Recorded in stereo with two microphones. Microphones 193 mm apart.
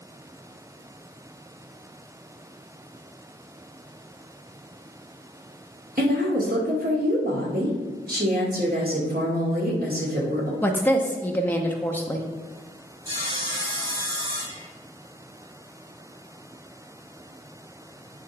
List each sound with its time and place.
6.0 s a woman speaking: 50° right (ahead or behind), 1.9 m
10.6 s a woman speaking: 10° left (ahead or behind), 0.7 m
13.1 s sawing: 20° right (ahead or behind), 1.9 m